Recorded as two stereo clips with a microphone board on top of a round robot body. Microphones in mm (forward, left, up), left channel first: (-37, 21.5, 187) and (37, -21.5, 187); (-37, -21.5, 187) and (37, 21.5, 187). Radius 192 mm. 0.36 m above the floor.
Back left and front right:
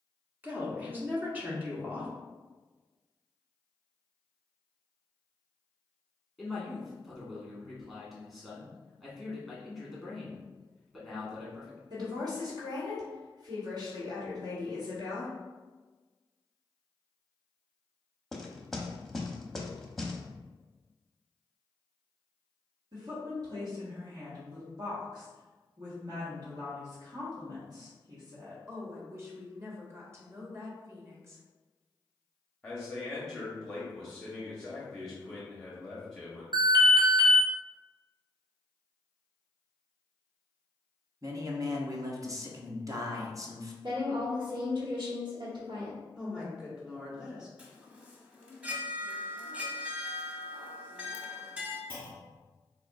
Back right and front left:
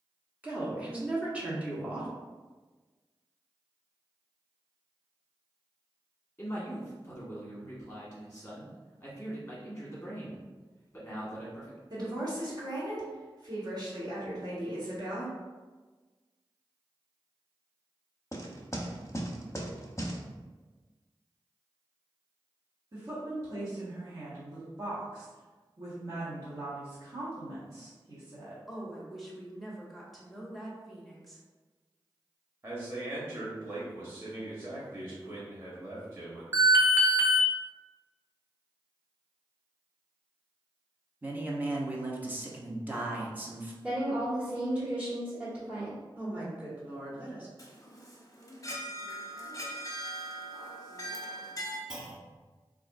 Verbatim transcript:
Gallery has never turned you off. In my youth, Father William replied to his son, I feared it might injure the brain. But now that I'm perfect. The divorce is granted? Feverishly uttered Lady Isabel. The footman placed in her hand a little box. With Madame de Launey's compliments, he said. Oh, I wish we'd never got to know that phoenix. As they entered, Blake was sitting exactly as Quinn had left him. Many a man we left to sicken and die in some... Setting all the sane traditions at defiance. Oh my good Lord, let us...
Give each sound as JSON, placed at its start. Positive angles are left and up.
{"t": 0.4, "sound": "a woman speaking", "azimuth_deg": -10, "distance_m": 1.2}
{"t": 6.4, "sound": "a man speaking", "azimuth_deg": -105, "distance_m": 1.4}
{"t": 11.9, "sound": "a woman speaking", "azimuth_deg": 0, "distance_m": 1.8}
{"t": 18.3, "sound": "knocking", "azimuth_deg": -125, "distance_m": 0.9}
{"t": 22.9, "sound": "a woman speaking", "azimuth_deg": -10, "distance_m": 1.4}
{"t": 28.7, "sound": "a woman speaking", "azimuth_deg": -55, "distance_m": 1.3}
{"t": 32.6, "sound": "a man speaking", "azimuth_deg": 70, "distance_m": 1.1}
{"t": 36.5, "sound": "an alarm", "azimuth_deg": -30, "distance_m": 1.0}
{"t": 41.2, "sound": "a man speaking", "azimuth_deg": -30, "distance_m": 1.0}
{"t": 43.8, "sound": "a woman speaking", "azimuth_deg": -35, "distance_m": 1.4}
{"t": 46.2, "sound": "a woman speaking", "azimuth_deg": 35, "distance_m": 1.4}
{"t": 47.6, "sound": "a chime", "azimuth_deg": -105, "distance_m": 0.7}
{"t": 51.9, "sound": "a clunk", "azimuth_deg": 100, "distance_m": 1.3}